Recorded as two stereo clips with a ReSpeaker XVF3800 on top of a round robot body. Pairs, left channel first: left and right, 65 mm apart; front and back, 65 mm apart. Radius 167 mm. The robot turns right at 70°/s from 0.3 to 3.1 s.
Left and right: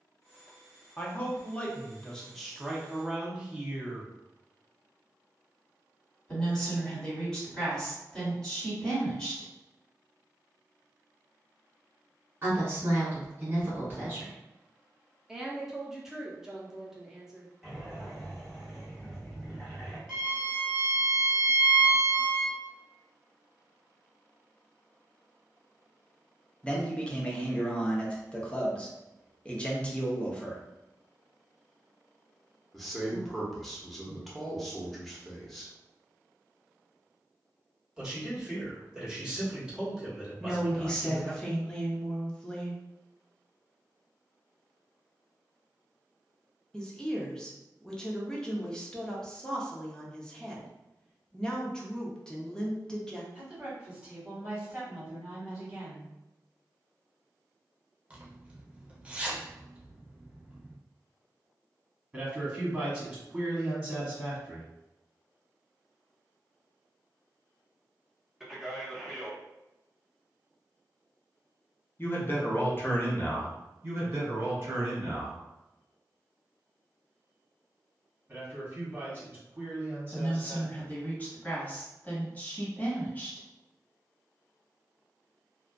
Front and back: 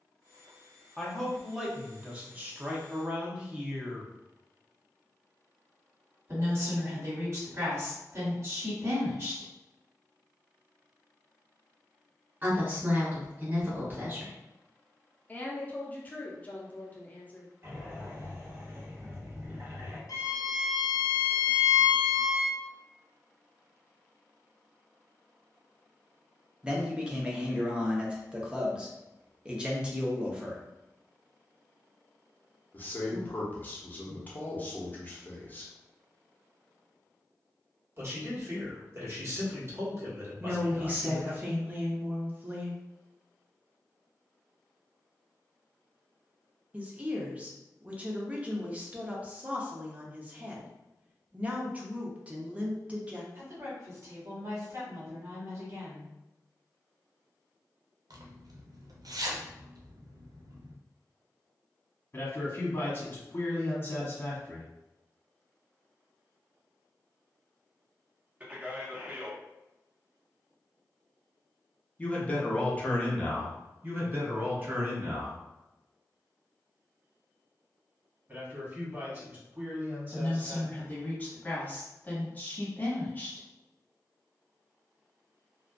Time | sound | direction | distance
1.0 | a man speaking | 70° left | 0.9 m
6.3 | a woman speaking | 165° left | 2.0 m
12.4 | a woman speaking | 130° right | 1.8 m
15.3 | a woman speaking | 15° right | 0.9 m
17.6 | breathing | 175° left | 1.5 m
20.1 | a violin | 15° right | 1.1 m
26.6 | a man speaking | 130° left | 0.9 m
32.7 | a man speaking | 5° left | 1.1 m
38.0 | a man speaking | 165° right | 1.5 m
40.4 | a woman speaking | 155° left | 1.0 m
46.7 | a woman speaking | 155° left | 0.8 m
53.4 | a woman speaking | 160° right | 1.6 m
58.1 | a zipper | 165° right | 0.5 m
62.1 | a man speaking | 20° right | 1.7 m
68.4 | a man speaking | 170° right | 1.1 m
72.0 | a man speaking | 55° left | 1.0 m
73.8 | a man speaking | 130° right | 1.7 m
78.3 | a man speaking | 135° right | 1.9 m
80.1 | a woman speaking | 45° left | 1.4 m